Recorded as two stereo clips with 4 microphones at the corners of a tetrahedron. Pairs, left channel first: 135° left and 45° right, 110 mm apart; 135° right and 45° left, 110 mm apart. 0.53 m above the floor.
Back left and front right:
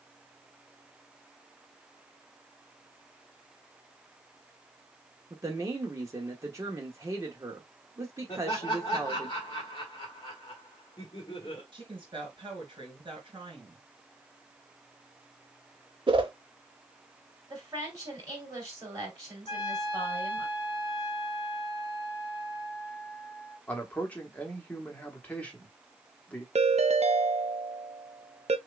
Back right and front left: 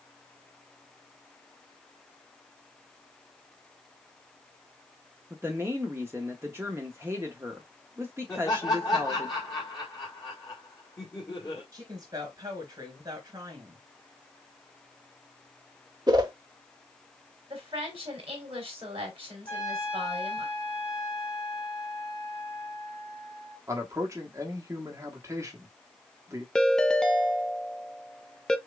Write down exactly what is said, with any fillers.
But the main reason that the Germans hated her was because she was held in... She can spout poetry without trying. The French and English selections in this volume... On approaching any human habitation, the...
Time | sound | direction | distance
5.3 | a woman speaking | 10° right | 0.9 m
8.3 | laughter | 170° left | 1.7 m
11.7 | a woman speaking | 5° right | 3 m
16.1 | a whoosh | 5° right | 0.8 m
17.5 | a woman speaking | 10° left | 3 m
19.5 | a trumpet | 170° left | 2.5 m
23.7 | a man speaking | 75° left | 1.2 m
26.6 | a ringtone | 50° right | 0.5 m